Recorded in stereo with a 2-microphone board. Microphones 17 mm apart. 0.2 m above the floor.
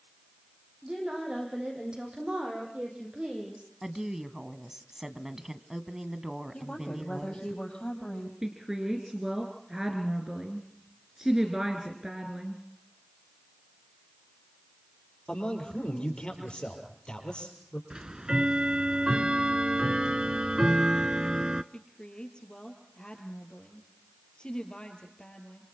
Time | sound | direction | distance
0.8 | a woman speaking | 60° right (ahead or behind) | 9 m
3.8 | a woman speaking | 25° right (ahead or behind) | 1.5 m
6.5 | a woman speaking | 65° left (ahead or behind) | 8 m
8.4 | a woman speaking | 30° right (ahead or behind) | 3 m
15.3 | a man speaking | 70° left (ahead or behind) | 6 m
17.9 | ticking | 55° right (ahead or behind) | 0.5 m
21.7 | a woman speaking | 60° left (ahead or behind) | 4.5 m